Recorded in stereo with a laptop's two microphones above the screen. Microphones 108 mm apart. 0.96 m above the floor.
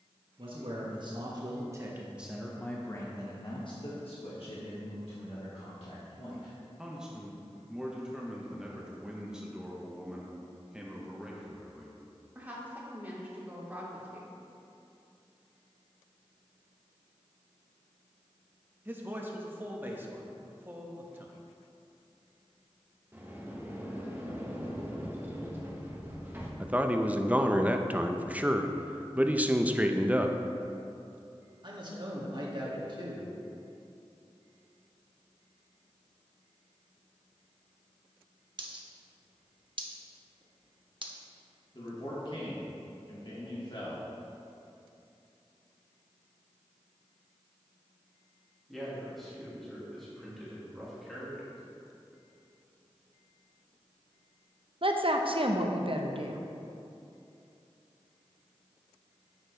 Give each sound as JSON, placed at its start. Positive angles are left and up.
{"t": 0.4, "sound": "a man speaking", "side_deg": -55, "distance_m": 1.6}
{"t": 6.8, "sound": "a man speaking", "side_deg": -5, "distance_m": 1.0}
{"t": 12.3, "sound": "a woman speaking", "side_deg": -15, "distance_m": 2.0}
{"t": 18.9, "sound": "a man speaking", "side_deg": -20, "distance_m": 1.2}
{"t": 23.1, "sound": "a sliding door", "side_deg": -20, "distance_m": 1.2}
{"t": 26.6, "sound": "a man speaking", "side_deg": -15, "distance_m": 0.5}
{"t": 31.6, "sound": "a man speaking", "side_deg": -45, "distance_m": 1.7}
{"t": 38.6, "sound": "a dropped coin", "side_deg": -50, "distance_m": 0.7}
{"t": 41.7, "sound": "a man speaking", "side_deg": 50, "distance_m": 1.8}
{"t": 48.7, "sound": "a man speaking", "side_deg": 0, "distance_m": 1.8}
{"t": 54.8, "sound": "a woman speaking", "side_deg": -55, "distance_m": 0.6}